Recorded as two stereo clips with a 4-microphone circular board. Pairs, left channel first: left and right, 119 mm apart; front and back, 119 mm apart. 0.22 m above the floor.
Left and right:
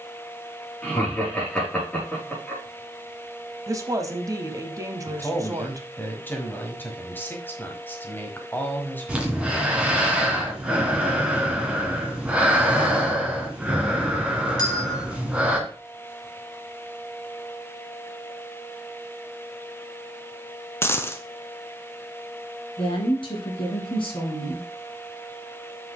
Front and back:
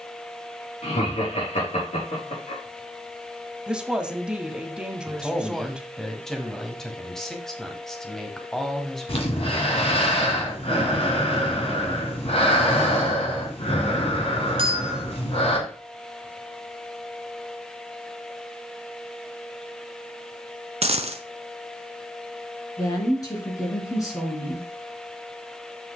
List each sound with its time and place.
0.8 s laughter: 10° left, 5.5 m
3.7 s a woman speaking: 105° right, 1.1 m
5.1 s a man speaking: 80° left, 1.3 m
9.1 s breathing: 10° right, 1.9 m
14.6 s a bell: 140° left, 1.3 m
20.8 s a dropped coin: 155° left, 0.8 m
22.8 s a woman speaking: 55° left, 2.5 m